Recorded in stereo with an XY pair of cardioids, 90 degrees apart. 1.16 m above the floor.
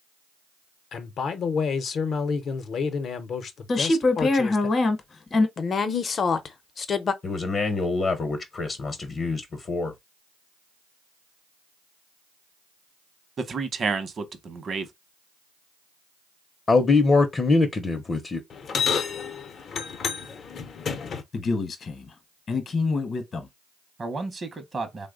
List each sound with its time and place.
0.9 s a man speaking: 65° left, 0.7 m
3.7 s a woman speaking: 40° left, 0.8 m
5.6 s a woman speaking: 50° left, 0.6 m
7.2 s a man speaking: 45° left, 0.7 m
13.4 s a man speaking: 50° right, 0.7 m
16.7 s a man speaking: 35° left, 0.6 m
18.5 s a bell: 60° left, 0.6 m
21.3 s a man speaking: 45° left, 0.9 m
24.0 s a man speaking: 40° right, 0.6 m